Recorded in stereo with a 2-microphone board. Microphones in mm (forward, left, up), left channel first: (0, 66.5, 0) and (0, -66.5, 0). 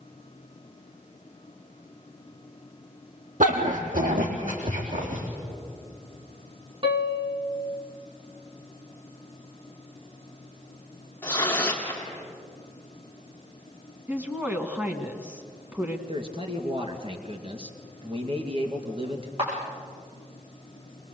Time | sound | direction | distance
3.4 | a dog barking | 80° right | 2.5 m
6.8 | a piano | 40° right (ahead or behind) | 1.7 m
11.2 | tearing paper | 15° left (ahead or behind) | 3 m
14.1 | a woman speaking | 15° right (ahead or behind) | 1.6 m
16.1 | a man speaking | 45° right (ahead or behind) | 2 m
19.4 | a clap | 45° right (ahead or behind) | 7 m